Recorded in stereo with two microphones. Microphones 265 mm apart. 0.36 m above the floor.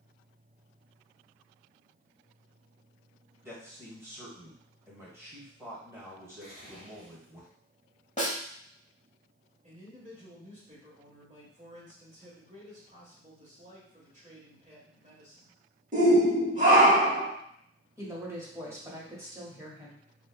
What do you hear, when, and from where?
3.5 s a man speaking: 10° right (ahead or behind), 1.5 m
6.4 s whispering: 30° left (ahead or behind), 1.2 m
8.2 s a snare drum: 25° left (ahead or behind), 1.0 m
9.6 s a man speaking: 30° right (ahead or behind), 1.4 m
15.9 s a shout: 30° right (ahead or behind), 1.1 m
18.0 s a woman speaking: 10° right (ahead or behind), 1.1 m